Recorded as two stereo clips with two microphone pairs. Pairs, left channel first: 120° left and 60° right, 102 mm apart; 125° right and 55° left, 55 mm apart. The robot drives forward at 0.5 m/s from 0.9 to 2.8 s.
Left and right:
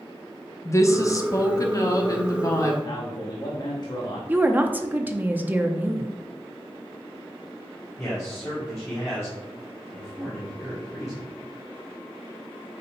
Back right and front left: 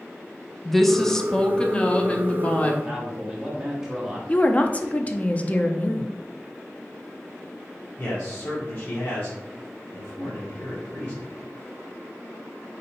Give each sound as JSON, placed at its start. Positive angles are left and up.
{"t": 0.7, "sound": "a woman speaking", "azimuth_deg": 155, "distance_m": 0.7}
{"t": 2.8, "sound": "a man speaking", "azimuth_deg": 130, "distance_m": 1.3}
{"t": 4.3, "sound": "a woman speaking", "azimuth_deg": -115, "distance_m": 0.7}
{"t": 8.0, "sound": "a man speaking", "azimuth_deg": 180, "distance_m": 2.0}